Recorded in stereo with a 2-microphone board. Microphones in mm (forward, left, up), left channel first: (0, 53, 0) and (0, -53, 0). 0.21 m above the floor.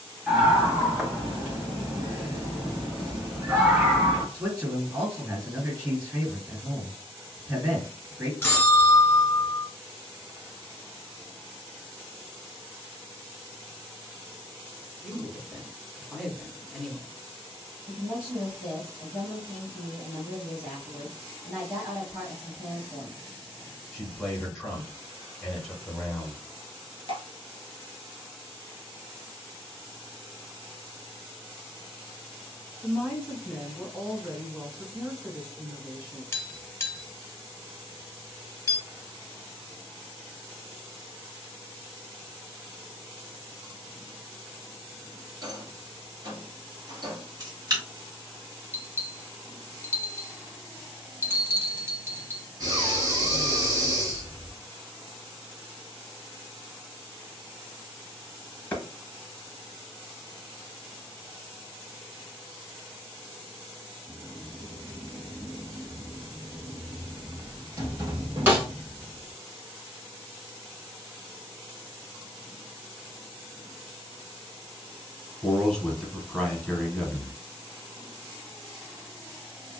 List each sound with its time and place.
0.3 s a scream: 10° right (ahead or behind), 1.4 m; by 4.2 s 15° right (ahead or behind), 2 m
4.3 s a man speaking: 20° right (ahead or behind), 2 m
8.4 s a bell: 20° left (ahead or behind), 1.2 m
15.0 s a man speaking: centre (ahead or behind), 1.2 m
17.9 s a woman speaking: 20° right (ahead or behind), 1.1 m
23.9 s a man speaking: centre (ahead or behind), 1.6 m
27.1 s dripping: 60° right (ahead or behind), 0.8 m
32.8 s a woman speaking: 15° right (ahead or behind), 1.2 m
36.3 s tapping: 25° left (ahead or behind), 0.6 m
45.4 s a rattle: 40° right (ahead or behind), 1.1 m
47.4 s a camera shutter: 35° right (ahead or behind), 2 m
48.7 s a bell: 25° right (ahead or behind), 0.7 m
52.6 s breathing: 35° right (ahead or behind), 1.6 m
58.7 s a clap: 20° left (ahead or behind), 0.9 m
64.1 s a sliding door: 35° right (ahead or behind), 0.9 m
68.5 s a snare drum: 20° right (ahead or behind), 1.2 m
75.4 s a man speaking: 5° left (ahead or behind), 1.4 m